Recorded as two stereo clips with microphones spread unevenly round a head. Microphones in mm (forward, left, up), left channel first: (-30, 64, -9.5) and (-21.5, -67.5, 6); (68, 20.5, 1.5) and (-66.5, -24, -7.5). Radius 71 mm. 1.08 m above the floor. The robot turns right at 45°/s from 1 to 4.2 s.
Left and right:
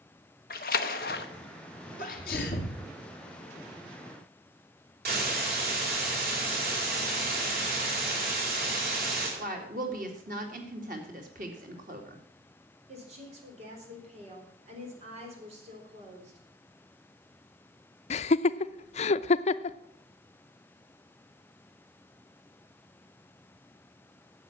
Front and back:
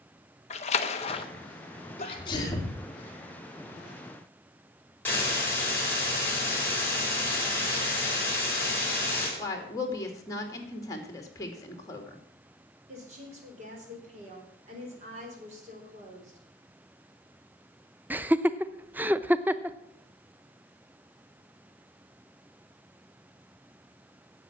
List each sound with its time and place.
0.5 s a splash: 65° left, 0.9 m; by 1.3 s 75° left, 0.9 m
2.0 s a sneeze: 65° left, 2.5 m; by 2.8 s 100° left, 2.5 m
5.0 s a hiss: 60° right, 4.5 m
9.4 s a woman speaking: 50° right, 2.5 m
12.9 s a woman speaking: 125° right, 4 m
18.1 s laughter: 120° left, 0.7 m